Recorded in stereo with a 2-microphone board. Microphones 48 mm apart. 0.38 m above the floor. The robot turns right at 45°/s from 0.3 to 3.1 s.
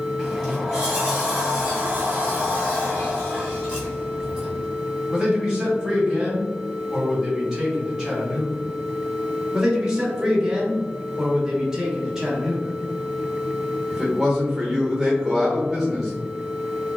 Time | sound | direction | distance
0.2 | a sliding door | centre (ahead or behind) | 1.3 m
5.1 | a man speaking | centre (ahead or behind) | 1.7 m
9.5 | a man speaking | 10° right (ahead or behind) | 0.8 m
13.9 | a man speaking | centre (ahead or behind) | 0.8 m